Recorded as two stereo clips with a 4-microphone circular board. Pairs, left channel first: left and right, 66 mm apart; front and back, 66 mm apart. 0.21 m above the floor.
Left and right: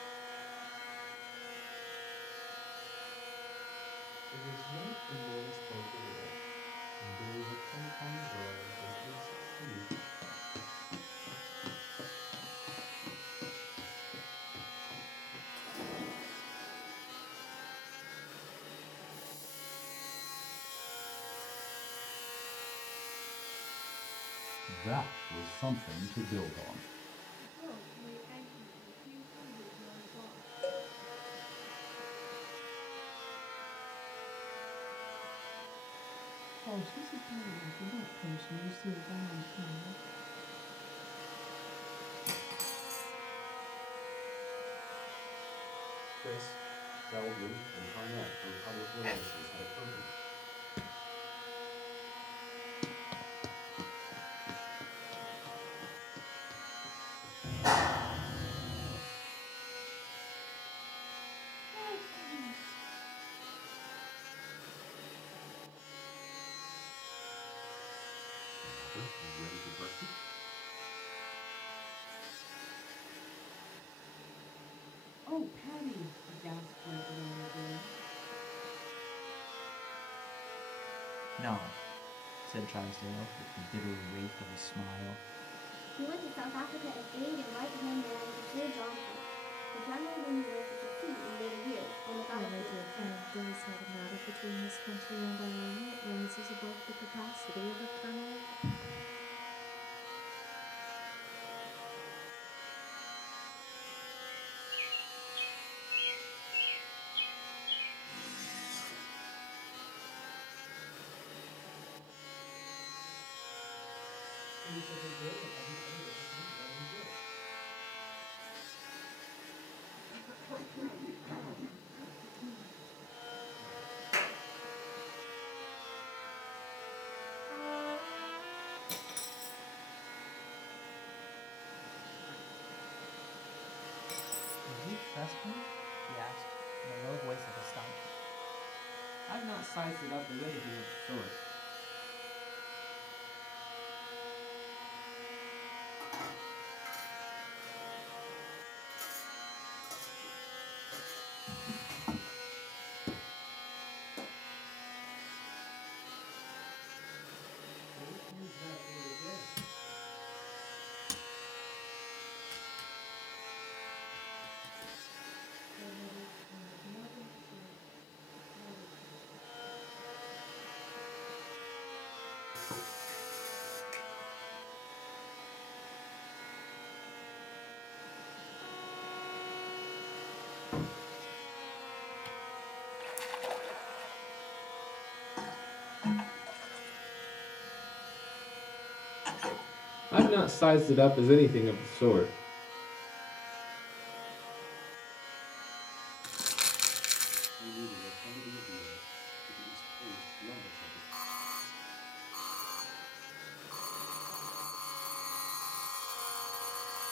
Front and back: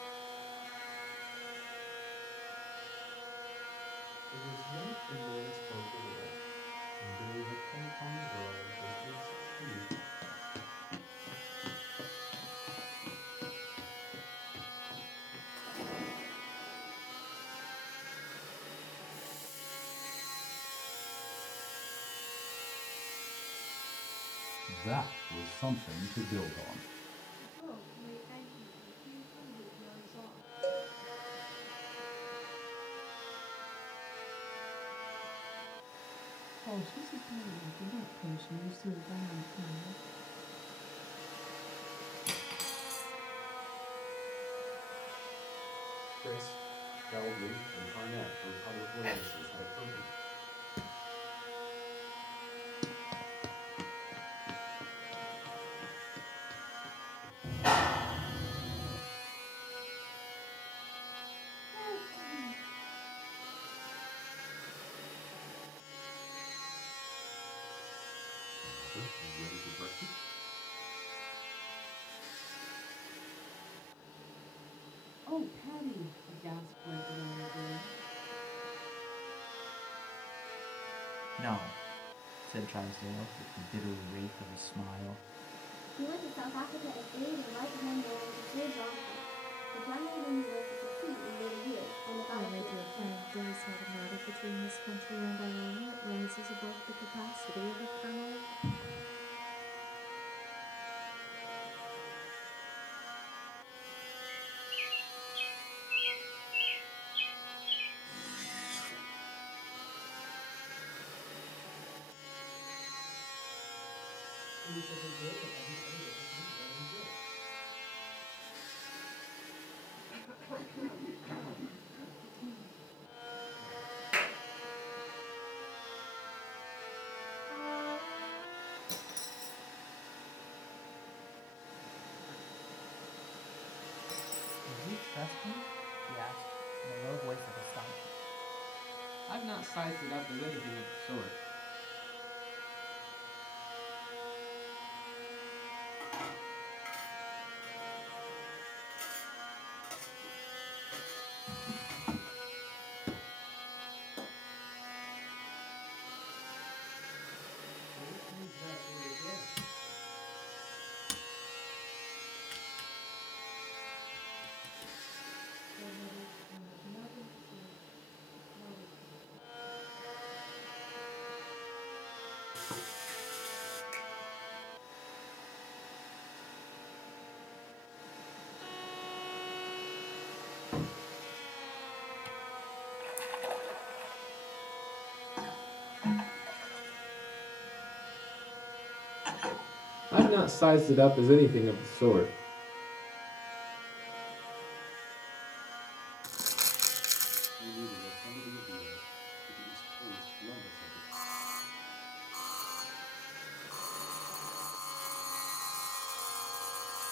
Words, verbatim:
It was late when Lloyd spoke the word, and Billy had come upon the girl just inside the youth. That was something to build on. Oh, may thank you for a few hundred yards off. Oh, she's a girl. For that person who's still down here. Chris, Feldman, and Harnett from Public Relations had approval. Ready for breakfast? Oh, Patty! A gasp went around the room. No, said Drysdale with the bitter wraith of a smile. He went to South Africa as aide and right-hand man to Sir Johnson. The general knew he was to succeed in later years on the battlefield. My dear friend, there is not a matter between this country and Iona that rises above the capacity of a colonel. Do you trust me? He asked, in a low voice of astonishment. I've not sized it up as anything of the sort. I've not sized it up as anything of the sort.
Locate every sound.
4.3 s a man speaking: 50° right, 7 m; by 9.8 s 70° right, 9 m
9.9 s running footsteps: 45° right, 1.8 m; by 15.4 s 65° right, 5.5 m
15.6 s a splash: 75° right, 4 m
19.1 s a running tap: 95° left, 3 m
24.7 s a man speaking: 50° right, 1.0 m
27.4 s a woman speaking: 35° right, 4.5 m
30.6 s a cowbell: 145° left, 4 m
36.6 s a woman speaking: 45° right, 1.1 m
42.3 s cutlery clinking: 95° right, 1.1 m
46.2 s a man speaking: 50° right, 6 m
49.0 s whispering: 145° left, 1.0 m
50.8 s a thud: 15° right, 1.1 m
52.8 s running footsteps: 170° left, 0.6 m; by 57.3 s 70° right, 5 m
57.4 s a clap: 70° right, 4 m
61.7 s a child speaking: 30° right, 1.7 m
68.6 s a man speaking: straight behind, 2 m
75.3 s a woman speaking: 175° left, 2 m
81.4 s a man speaking: 140° right, 1.2 m
86.0 s a woman speaking: 10° right, 2.5 m
92.3 s a woman speaking: 130° left, 3.5 m
98.6 s a cupboard door: 75° right, 0.9 m
104.3 s a bird: 80° left, 2.5 m
108.0 s a zipper: 100° right, 3.5 m
114.6 s a man speaking: 30° right, 4.5 m
120.0 s throat clearing: 70° right, 3.5 m
124.1 s a clap: 110° right, 2.5 m
127.5 s a trumpet: 25° right, 2.5 m
128.9 s cutlery clinking: 175° right, 1.6 m
134.7 s a man speaking: 150° right, 1.1 m
139.3 s a man speaking: 110° right, 1.7 m
146.0 s dishes clattering: 75° right, 3.5 m
151.5 s a drawer: 80° right, 0.6 m
153.1 s an explosion: 70° left, 3 m
157.9 s a woman speaking: 40° right, 6 m
159.6 s a camera shutter: 90° right, 3 m
165.8 s a woman speaking: 75° right, 6 m
172.6 s frying: 95° right, 2.5 m
173.9 s a finger snap: 55° right, 7.5 m
178.6 s a violin: 80° left, 2.5 m
180.7 s a cupboard door: 135° left, 1.1 m
183.0 s a splash: 170° left, 0.7 m
185.4 s a toilet flushing: 150° left, 1.0 m
190.1 s a man speaking: 150° left, 3 m
196.2 s crumpling: 170° right, 1.1 m
197.6 s a man speaking: straight behind, 2.5 m
201.1 s a doorbell: 25° left, 3 m